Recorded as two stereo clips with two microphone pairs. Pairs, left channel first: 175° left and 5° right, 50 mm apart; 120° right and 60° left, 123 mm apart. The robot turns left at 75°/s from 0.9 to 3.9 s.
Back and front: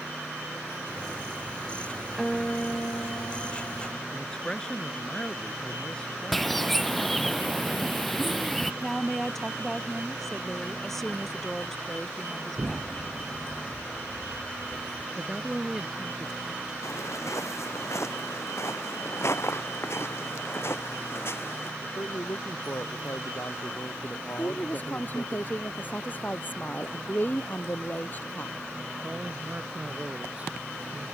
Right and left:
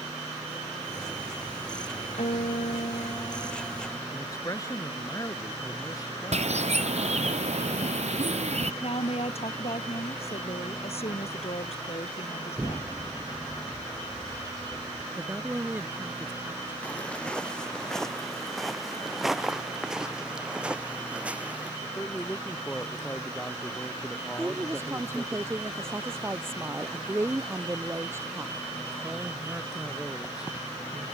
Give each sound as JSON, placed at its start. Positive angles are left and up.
{"t": 2.2, "sound": "a guitar", "azimuth_deg": -95}
{"t": 4.1, "sound": "a man speaking", "azimuth_deg": -125}
{"t": 6.3, "sound": "a bird", "azimuth_deg": 85}
{"t": 8.8, "sound": "a woman speaking", "azimuth_deg": -100}
{"t": 12.6, "sound": "an explosion", "azimuth_deg": -10}
{"t": 15.2, "sound": "a woman speaking", "azimuth_deg": 25}
{"t": 16.8, "sound": "footsteps", "azimuth_deg": 160}
{"t": 21.8, "sound": "a man speaking", "azimuth_deg": 160}
{"t": 24.4, "sound": "a woman speaking", "azimuth_deg": 130}
{"t": 29.0, "sound": "a man speaking", "azimuth_deg": -15}